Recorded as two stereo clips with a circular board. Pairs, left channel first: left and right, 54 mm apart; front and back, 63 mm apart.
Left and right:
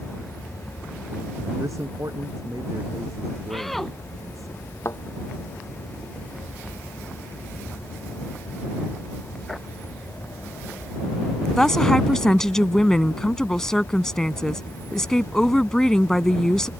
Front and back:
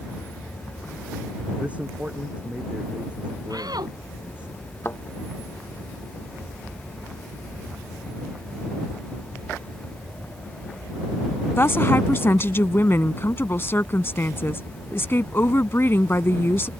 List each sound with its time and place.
1.6 s a man speaking: 110° right; by 4.5 s 105° right
3.5 s a shout: 175° left
4.8 s a thud: 55° left
11.6 s a woman speaking: 15° left